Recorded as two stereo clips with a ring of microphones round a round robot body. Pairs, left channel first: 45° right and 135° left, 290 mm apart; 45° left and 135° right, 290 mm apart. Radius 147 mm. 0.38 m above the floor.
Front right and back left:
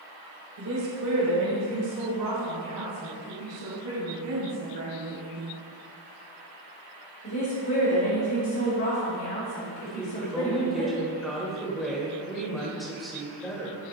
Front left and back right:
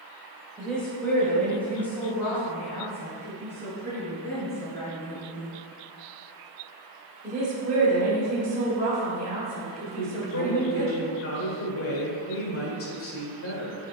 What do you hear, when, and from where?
0.6 s a woman speaking: 130° left, 1.5 m; by 5.6 s 125° left, 4 m
7.2 s a woman speaking: 80° right, 1.7 m
9.8 s a woman speaking: 45° left, 1.5 m